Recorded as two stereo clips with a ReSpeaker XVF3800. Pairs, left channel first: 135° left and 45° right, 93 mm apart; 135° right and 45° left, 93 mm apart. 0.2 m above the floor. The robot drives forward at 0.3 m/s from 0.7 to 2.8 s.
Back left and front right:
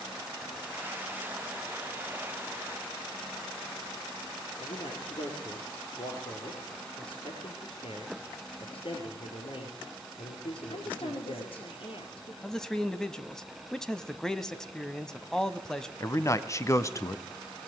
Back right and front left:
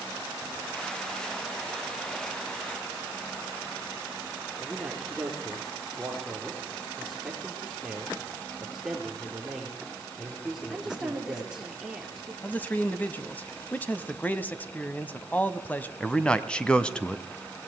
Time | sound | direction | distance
4.6 | a man speaking | 135° left | 5 m
10.7 | a woman speaking | 130° left | 4.5 m
12.4 | a man speaking | 155° right | 1.1 m
16.0 | a man speaking | 155° left | 1.3 m